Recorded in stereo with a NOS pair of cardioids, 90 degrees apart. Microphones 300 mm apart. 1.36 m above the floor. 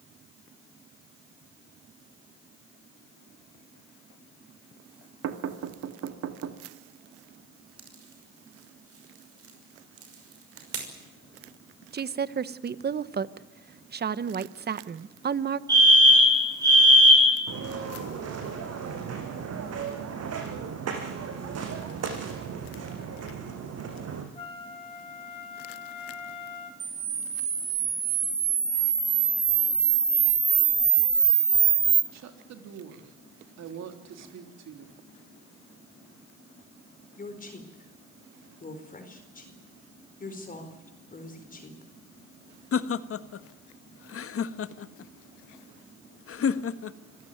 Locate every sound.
5.2 s knocking: 65° right, 2 m
7.8 s a pop: 55° right, 6 m
11.9 s a woman speaking: 35° right, 1.1 m
15.7 s a fire alarm: 15° right, 8 m
17.5 s footsteps: 65° right, 4.5 m
24.4 s a flute: 20° left, 5 m
26.8 s a camera shutter: 55° right, 3.5 m
32.1 s a woman speaking: 70° right, 3.5 m
37.2 s a woman speaking: 30° left, 4.5 m
42.7 s laughter: 50° left, 1.6 m